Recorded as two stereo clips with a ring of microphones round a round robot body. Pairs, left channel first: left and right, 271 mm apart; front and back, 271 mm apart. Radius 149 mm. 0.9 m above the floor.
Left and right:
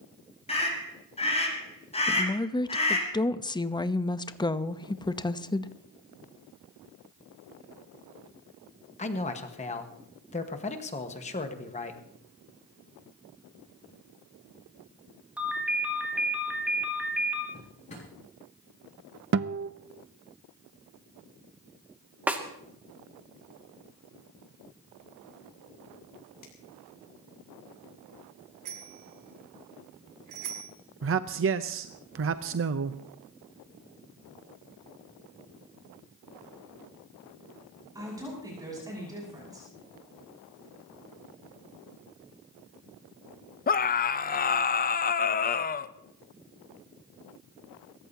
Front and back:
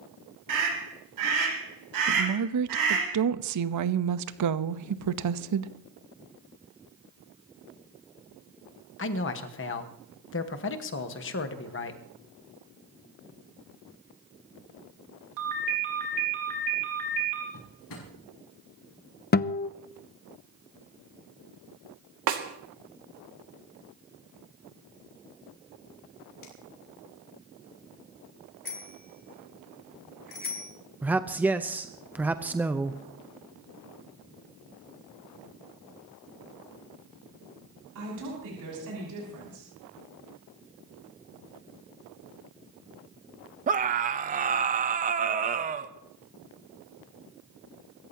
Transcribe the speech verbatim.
But Margaret, I don't see why you must go, he protested. I know I shall fail. Their prophetic souls are sure to be right. Perhaps yes, perhaps no. I don't think there's any difference. Ah!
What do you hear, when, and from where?
0.5 s a scream: 155° left, 8.5 m; by 3.1 s 160° left, 10.5 m
2.1 s a woman speaking: 165° left, 0.8 m
9.0 s a man speaking: 30° left, 1.2 m
15.4 s a ringtone: 175° right, 4.5 m
17.5 s a drawer: 20° left, 5 m
19.3 s a guitar: 50° right, 0.6 m
22.3 s a snare drum: 175° right, 2 m
26.4 s a finger snap: 30° left, 3.5 m
28.6 s a bicycle bell: 55° right, 3 m
31.0 s a man speaking: 100° right, 0.7 m
38.0 s a woman speaking: 165° right, 6 m
43.7 s a scream: 130° left, 0.6 m